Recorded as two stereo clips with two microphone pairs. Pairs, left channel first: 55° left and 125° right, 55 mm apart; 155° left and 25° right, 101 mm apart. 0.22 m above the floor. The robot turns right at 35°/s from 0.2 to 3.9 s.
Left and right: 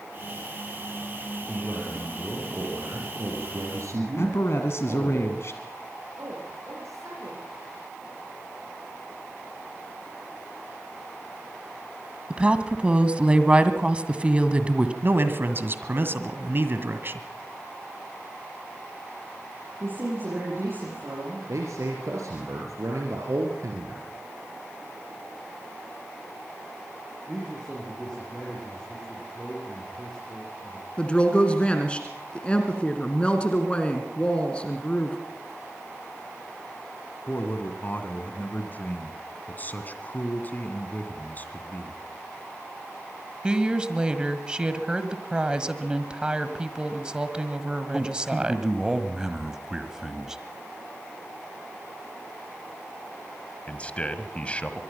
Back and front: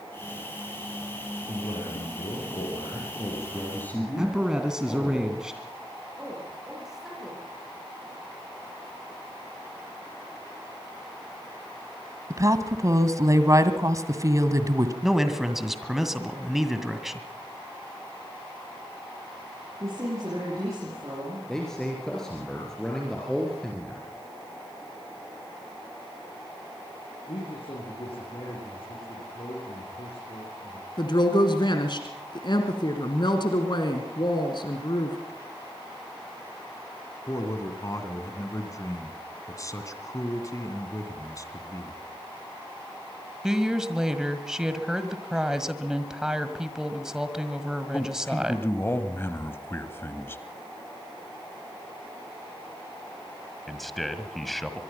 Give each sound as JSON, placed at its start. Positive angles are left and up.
{"t": 1.5, "sound": "a man speaking", "azimuth_deg": 140, "distance_m": 7.5}
{"t": 4.2, "sound": "a man speaking", "azimuth_deg": 55, "distance_m": 1.6}
{"t": 6.2, "sound": "a woman speaking", "azimuth_deg": -110, "distance_m": 9.0}
{"t": 12.3, "sound": "a woman speaking", "azimuth_deg": -65, "distance_m": 1.6}
{"t": 15.0, "sound": "a man speaking", "azimuth_deg": -110, "distance_m": 1.9}
{"t": 19.8, "sound": "a woman speaking", "azimuth_deg": -85, "distance_m": 8.0}
{"t": 21.5, "sound": "a man speaking", "azimuth_deg": -120, "distance_m": 3.5}
{"t": 27.3, "sound": "a man speaking", "azimuth_deg": 140, "distance_m": 6.5}
{"t": 31.0, "sound": "a woman speaking", "azimuth_deg": 125, "distance_m": 2.0}
{"t": 37.3, "sound": "a man speaking", "azimuth_deg": 105, "distance_m": 2.5}
{"t": 43.4, "sound": "a woman speaking", "azimuth_deg": -95, "distance_m": 1.5}
{"t": 47.9, "sound": "a man speaking", "azimuth_deg": 175, "distance_m": 1.1}
{"t": 53.7, "sound": "a man speaking", "azimuth_deg": 65, "distance_m": 1.4}